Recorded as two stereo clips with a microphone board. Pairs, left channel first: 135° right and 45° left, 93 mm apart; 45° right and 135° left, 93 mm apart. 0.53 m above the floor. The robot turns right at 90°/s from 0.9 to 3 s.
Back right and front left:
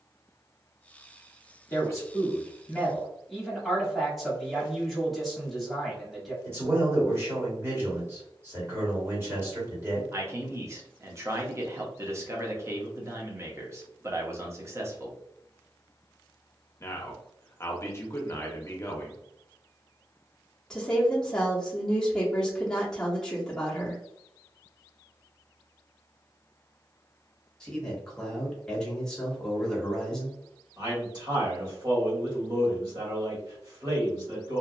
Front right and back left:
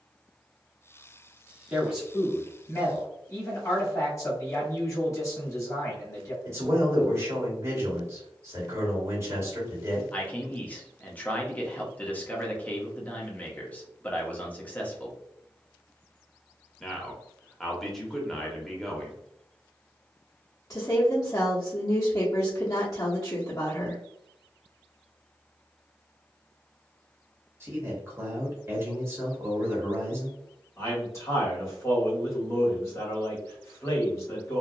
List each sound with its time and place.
1.7 s a man speaking: 165° right, 1.3 m; by 6.3 s 45° right, 1.3 m
6.5 s a man speaking: 90° left, 1.6 m
10.1 s a man speaking: 15° left, 0.7 m
16.8 s a man speaking: 125° right, 0.7 m
20.7 s a woman speaking: 55° right, 0.8 m
27.6 s a man speaking: 150° left, 1.1 m
30.8 s a man speaking: 15° left, 1.6 m